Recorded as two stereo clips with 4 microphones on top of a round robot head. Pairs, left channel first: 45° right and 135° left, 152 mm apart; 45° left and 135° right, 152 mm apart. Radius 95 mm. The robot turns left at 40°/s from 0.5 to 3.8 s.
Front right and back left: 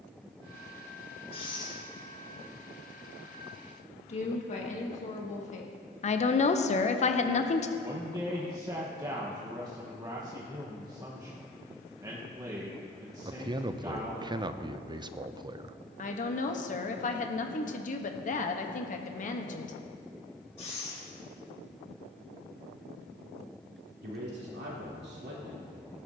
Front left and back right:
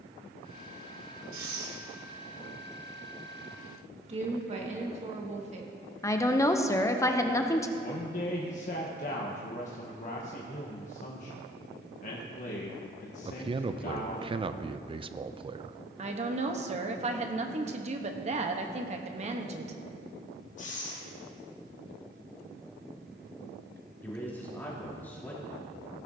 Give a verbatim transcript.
I don't know, sir. If I had nothing to. One day he sat down to rest on a grassy hill in the sunshine, and played and A sang piano from player bough to cannot be bough. a baseball player. I don't know, sir. If I had nothing to do but that, I think I could manage it. He raised his eyebrows slightly.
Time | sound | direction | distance
1.3 | breathing | 100° right | 2 m
4.1 | a woman speaking | 90° right | 2 m
6.0 | a woman speaking | 20° right | 0.7 m
7.8 | a man speaking | 70° left | 1.3 m
13.2 | a man speaking | 175° right | 0.6 m
16.0 | a woman speaking | 85° right | 1.2 m
20.6 | breathing | 5° left | 2.5 m
24.0 | a man speaking | 125° left | 3.5 m